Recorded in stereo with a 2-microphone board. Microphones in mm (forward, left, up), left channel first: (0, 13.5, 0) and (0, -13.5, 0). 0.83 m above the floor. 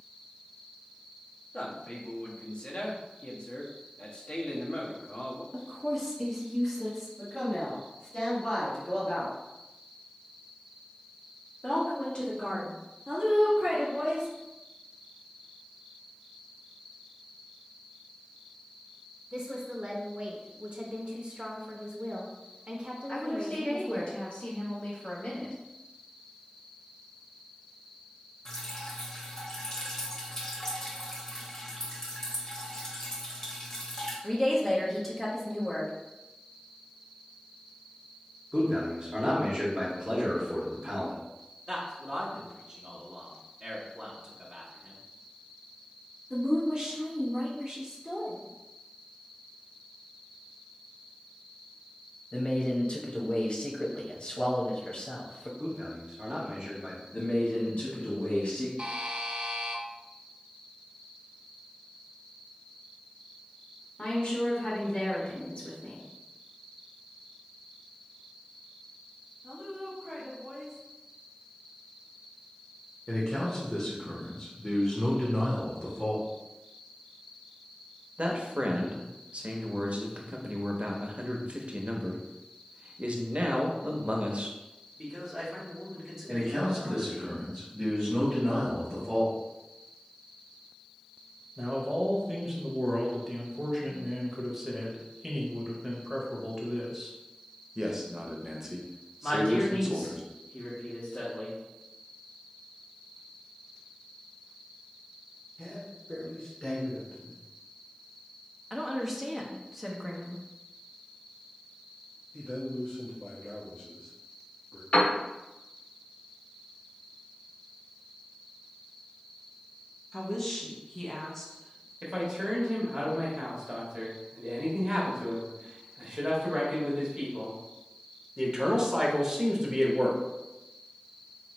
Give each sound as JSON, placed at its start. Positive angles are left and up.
{"t": 1.5, "sound": "a man speaking", "side_deg": 45, "distance_m": 0.8}
{"t": 5.5, "sound": "a woman speaking", "side_deg": 0, "distance_m": 1.0}
{"t": 7.2, "sound": "a man speaking", "side_deg": 25, "distance_m": 1.8}
{"t": 11.6, "sound": "a woman speaking", "side_deg": 45, "distance_m": 1.6}
{"t": 13.1, "sound": "a woman speaking", "side_deg": -25, "distance_m": 1.0}
{"t": 19.3, "sound": "a woman speaking", "side_deg": -45, "distance_m": 0.6}
{"t": 23.1, "sound": "a woman speaking", "side_deg": 50, "distance_m": 1.4}
{"t": 28.4, "sound": "dripping", "side_deg": 25, "distance_m": 1.0}
{"t": 34.2, "sound": "a woman speaking", "side_deg": 10, "distance_m": 1.0}
{"t": 38.5, "sound": "a man speaking", "side_deg": -35, "distance_m": 1.2}
{"t": 41.7, "sound": "a man speaking", "side_deg": -20, "distance_m": 1.2}
{"t": 46.3, "sound": "a woman speaking", "side_deg": -35, "distance_m": 1.7}
{"t": 52.3, "sound": "a man speaking", "side_deg": 45, "distance_m": 0.8}
{"t": 55.6, "sound": "a man speaking", "side_deg": -40, "distance_m": 1.4}
{"t": 57.1, "sound": "a man speaking", "side_deg": 65, "distance_m": 1.1}
{"t": 58.8, "sound": "a buzzer", "side_deg": -50, "distance_m": 0.6}
{"t": 64.0, "sound": "a woman speaking", "side_deg": 50, "distance_m": 1.2}
{"t": 69.4, "sound": "a woman speaking", "side_deg": -10, "distance_m": 0.8}
{"t": 73.1, "sound": "a man speaking", "side_deg": 25, "distance_m": 0.8}
{"t": 78.2, "sound": "a man speaking", "side_deg": -50, "distance_m": 0.6}
{"t": 85.0, "sound": "a man speaking", "side_deg": -10, "distance_m": 2.0}
{"t": 86.3, "sound": "a man speaking", "side_deg": -25, "distance_m": 2.0}
{"t": 91.6, "sound": "a man speaking", "side_deg": -10, "distance_m": 0.8}
{"t": 97.8, "sound": "a man speaking", "side_deg": -15, "distance_m": 0.6}
{"t": 99.2, "sound": "a man speaking", "side_deg": 55, "distance_m": 1.3}
{"t": 105.6, "sound": "a man speaking", "side_deg": 35, "distance_m": 0.9}
{"t": 108.7, "sound": "a woman speaking", "side_deg": -5, "distance_m": 0.8}
{"t": 112.3, "sound": "a man speaking", "side_deg": 30, "distance_m": 1.2}
{"t": 114.9, "sound": "a piano", "side_deg": 60, "distance_m": 0.9}
{"t": 120.1, "sound": "a woman speaking", "side_deg": 15, "distance_m": 0.9}
{"t": 122.0, "sound": "a man speaking", "side_deg": -30, "distance_m": 1.1}
{"t": 128.4, "sound": "a man speaking", "side_deg": -20, "distance_m": 0.7}